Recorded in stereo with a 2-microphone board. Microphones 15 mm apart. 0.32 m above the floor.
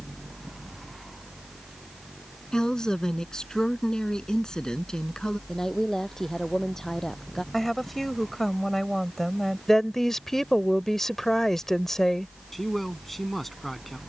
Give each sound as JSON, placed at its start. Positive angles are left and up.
{"t": 2.5, "sound": "a woman speaking", "side_deg": 50}
{"t": 5.5, "sound": "a woman speaking", "side_deg": 30}
{"t": 7.5, "sound": "a woman speaking", "side_deg": 15}
{"t": 9.7, "sound": "a woman speaking", "side_deg": 25}
{"t": 12.5, "sound": "a man speaking", "side_deg": 15}